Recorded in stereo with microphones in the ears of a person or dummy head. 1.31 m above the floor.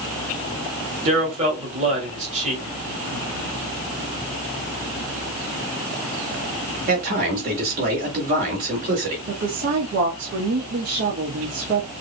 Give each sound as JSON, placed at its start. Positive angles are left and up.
{"t": 1.1, "sound": "a man speaking", "side_deg": -40, "distance_m": 2.5}
{"t": 6.9, "sound": "a man speaking", "side_deg": -50, "distance_m": 2.5}
{"t": 9.3, "sound": "a woman speaking", "side_deg": -55, "distance_m": 1.4}